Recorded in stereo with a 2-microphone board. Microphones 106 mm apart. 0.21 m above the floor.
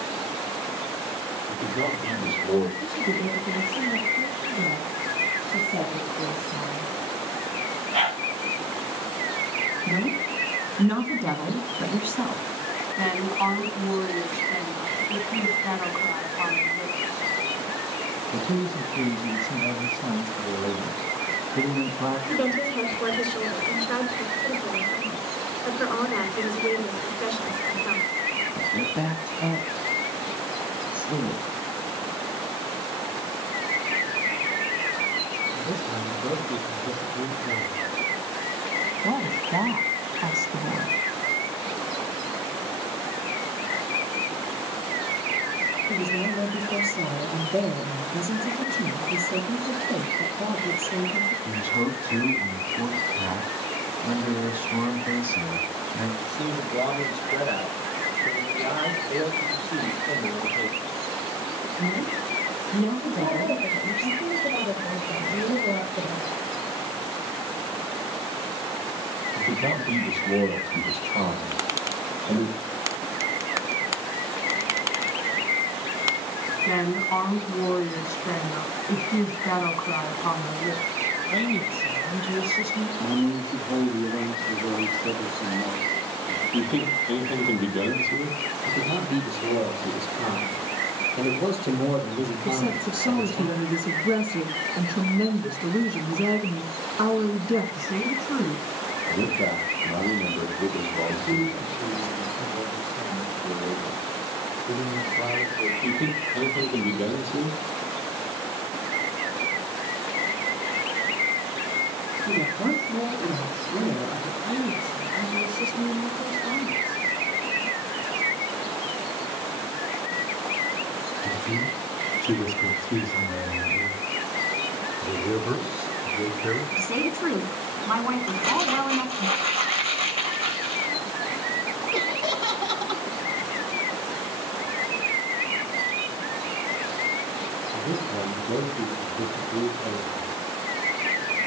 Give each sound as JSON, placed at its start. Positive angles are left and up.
{"t": 1.5, "sound": "a man speaking", "side_deg": -70, "distance_m": 5.5}
{"t": 2.8, "sound": "a woman speaking", "side_deg": -60, "distance_m": 4.0}
{"t": 7.9, "sound": "a dog barking", "side_deg": -85, "distance_m": 7.5}
{"t": 9.9, "sound": "a woman speaking", "side_deg": -20, "distance_m": 2.5}
{"t": 13.0, "sound": "a woman speaking", "side_deg": -25, "distance_m": 1.4}
{"t": 18.3, "sound": "a man speaking", "side_deg": -40, "distance_m": 1.5}
{"t": 22.3, "sound": "a woman speaking", "side_deg": 10, "distance_m": 2.5}
{"t": 28.6, "sound": "a woman speaking", "side_deg": -10, "distance_m": 1.1}
{"t": 35.5, "sound": "a man speaking", "side_deg": -35, "distance_m": 2.5}
{"t": 39.0, "sound": "a woman speaking", "side_deg": -35, "distance_m": 1.1}
{"t": 45.9, "sound": "a woman speaking", "side_deg": -65, "distance_m": 3.5}
{"t": 51.5, "sound": "a man speaking", "side_deg": -20, "distance_m": 1.7}
{"t": 56.2, "sound": "a man speaking", "side_deg": -45, "distance_m": 3.0}
{"t": 61.8, "sound": "a woman speaking", "side_deg": -75, "distance_m": 7.0}
{"t": 63.1, "sound": "a woman speaking", "side_deg": -65, "distance_m": 4.5}
{"t": 69.4, "sound": "a man speaking", "side_deg": -75, "distance_m": 7.5}
{"t": 71.5, "sound": "tapping", "side_deg": -30, "distance_m": 0.6}
{"t": 76.7, "sound": "a woman speaking", "side_deg": 25, "distance_m": 1.4}
{"t": 81.3, "sound": "a woman speaking", "side_deg": -65, "distance_m": 2.5}
{"t": 83.0, "sound": "a man speaking", "side_deg": -45, "distance_m": 3.5}
{"t": 86.5, "sound": "a man speaking", "side_deg": -70, "distance_m": 6.0}
{"t": 88.7, "sound": "a man speaking", "side_deg": -70, "distance_m": 4.5}
{"t": 92.5, "sound": "a woman speaking", "side_deg": -50, "distance_m": 2.5}
{"t": 97.8, "sound": "a woman speaking", "side_deg": 5, "distance_m": 2.0}
{"t": 99.1, "sound": "a man speaking", "side_deg": -80, "distance_m": 5.5}
{"t": 101.1, "sound": "a man speaking", "side_deg": -55, "distance_m": 6.0}
{"t": 105.8, "sound": "a man speaking", "side_deg": -75, "distance_m": 4.0}
{"t": 112.3, "sound": "a woman speaking", "side_deg": -30, "distance_m": 3.0}
{"t": 114.4, "sound": "a woman speaking", "side_deg": -50, "distance_m": 2.0}
{"t": 121.2, "sound": "a man speaking", "side_deg": -30, "distance_m": 2.0}
{"t": 125.0, "sound": "a man speaking", "side_deg": -15, "distance_m": 2.5}
{"t": 126.8, "sound": "a woman speaking", "side_deg": -25, "distance_m": 2.5}
{"t": 128.3, "sound": "crumpling", "side_deg": -60, "distance_m": 8.0}
{"t": 131.9, "sound": "laughter", "side_deg": -40, "distance_m": 2.0}
{"t": 137.7, "sound": "a man speaking", "side_deg": -70, "distance_m": 4.5}